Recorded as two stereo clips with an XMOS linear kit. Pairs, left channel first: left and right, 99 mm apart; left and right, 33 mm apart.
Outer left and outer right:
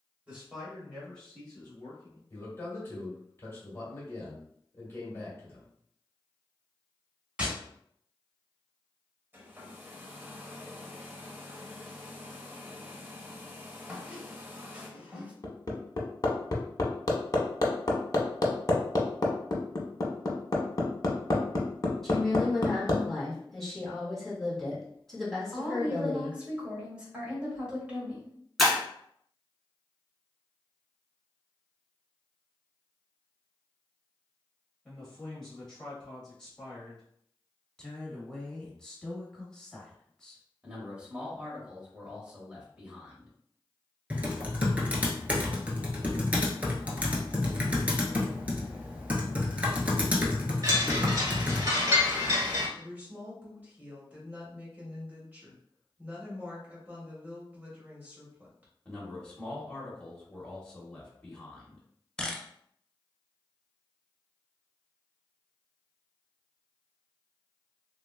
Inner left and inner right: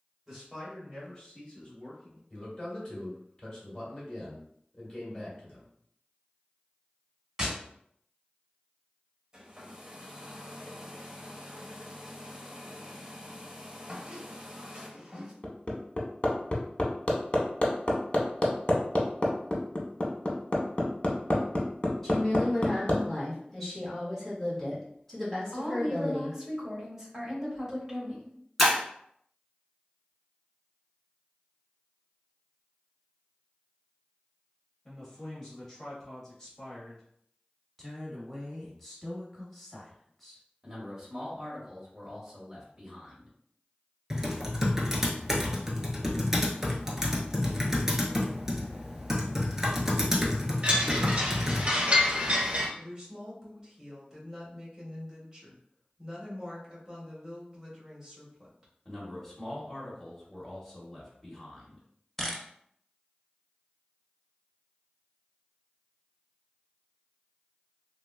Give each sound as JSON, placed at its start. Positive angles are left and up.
{"t": 0.3, "sound": "a man speaking", "side_deg": -15, "distance_m": 1.5}
{"t": 2.3, "sound": "a man speaking", "side_deg": 25, "distance_m": 1.6}
{"t": 7.4, "sound": "tapping", "side_deg": -15, "distance_m": 1.5}
{"t": 9.3, "sound": "a hair dryer", "side_deg": -25, "distance_m": 0.7}
{"t": 13.9, "sound": "a squeak", "side_deg": -20, "distance_m": 1.0}
{"t": 15.4, "sound": "hammering", "side_deg": 40, "distance_m": 0.7}
{"t": 22.0, "sound": "a woman speaking", "side_deg": 5, "distance_m": 1.9}
{"t": 25.5, "sound": "a woman speaking", "side_deg": -10, "distance_m": 1.6}
{"t": 28.6, "sound": "breaking glass", "side_deg": 0, "distance_m": 1.3}
{"t": 34.9, "sound": "a man speaking", "side_deg": 10, "distance_m": 1.5}
{"t": 37.8, "sound": "a woman speaking", "side_deg": 5, "distance_m": 1.1}
{"t": 40.6, "sound": "a man speaking", "side_deg": -10, "distance_m": 1.3}
{"t": 44.1, "sound": "typing on a keyboard", "side_deg": -15, "distance_m": 0.9}
{"t": 50.6, "sound": "a chime", "side_deg": -35, "distance_m": 1.2}
{"t": 52.8, "sound": "a woman speaking", "side_deg": -20, "distance_m": 1.5}
{"t": 58.9, "sound": "a man speaking", "side_deg": 15, "distance_m": 0.9}
{"t": 62.2, "sound": "a camera shutter", "side_deg": 10, "distance_m": 0.7}